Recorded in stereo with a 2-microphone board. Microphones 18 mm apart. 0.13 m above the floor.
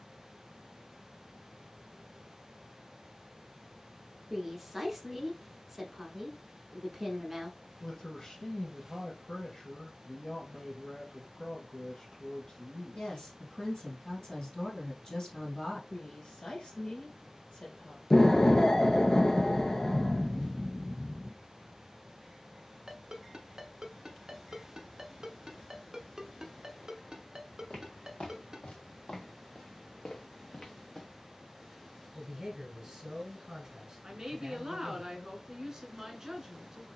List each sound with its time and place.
4.3 s a woman speaking: 5° right (ahead or behind), 1.1 m
7.8 s a man speaking: 45° left (ahead or behind), 1.4 m
12.9 s a woman speaking: 65° left (ahead or behind), 3 m
15.9 s a woman speaking: 60° left (ahead or behind), 2.5 m
18.1 s an explosion: 45° left (ahead or behind), 0.6 m
22.9 s a ringtone: 35° right (ahead or behind), 0.8 m
27.7 s footsteps: 85° left, 2 m; by 31.1 s 35° left (ahead or behind), 1.1 m
32.1 s a man speaking: 25° right (ahead or behind), 1.6 m
34.0 s a woman speaking: 35° right (ahead or behind), 1.5 m